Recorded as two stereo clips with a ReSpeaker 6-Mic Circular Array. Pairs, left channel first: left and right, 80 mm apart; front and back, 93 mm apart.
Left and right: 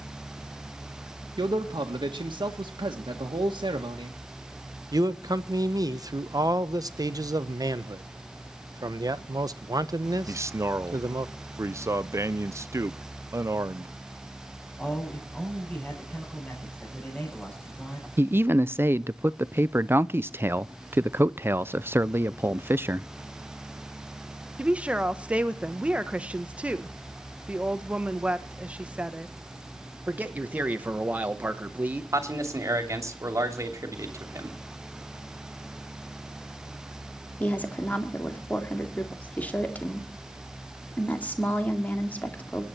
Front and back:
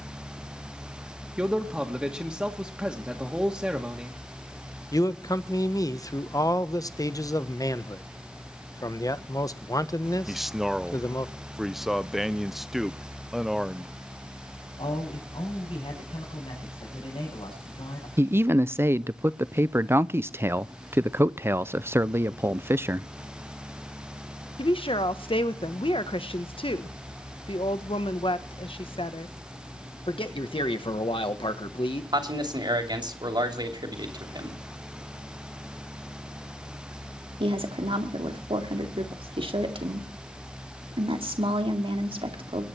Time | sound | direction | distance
1.4 | a man speaking | 100° right | 1.6 m
4.9 | a man speaking | 50° right | 0.9 m
10.3 | a man speaking | 95° right | 0.6 m
14.8 | a man speaking | 20° left | 5.5 m
18.2 | a man speaking | 130° right | 0.5 m
24.6 | a woman speaking | 15° right | 1.2 m
30.1 | a man speaking | 20° right | 1.3 m
32.1 | a man speaking | 140° right | 3 m
37.4 | a woman speaking | 160° left | 2.5 m